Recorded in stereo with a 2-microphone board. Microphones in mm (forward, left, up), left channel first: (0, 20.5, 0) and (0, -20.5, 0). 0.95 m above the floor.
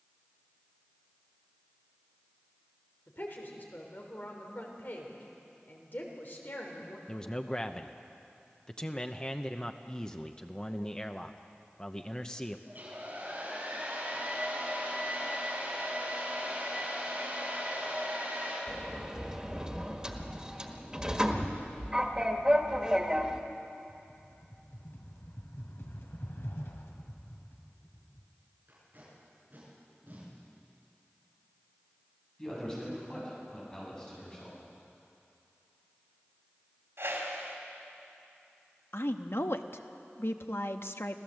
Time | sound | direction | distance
3.1 | a woman speaking | 50° left (ahead or behind) | 3.5 m
7.1 | a man speaking | 20° left (ahead or behind) | 0.7 m
12.7 | a hair dryer | 40° right (ahead or behind) | 7.5 m
18.7 | a sliding door | 15° right (ahead or behind) | 1.5 m
23.9 | a rattle | 70° left (ahead or behind) | 2 m
28.7 | tape being pulled | 45° right (ahead or behind) | 8 m
32.4 | a man speaking | 20° left (ahead or behind) | 8.5 m
37.0 | a whoosh | 75° right (ahead or behind) | 3.5 m
38.9 | a woman speaking | 65° left (ahead or behind) | 1.0 m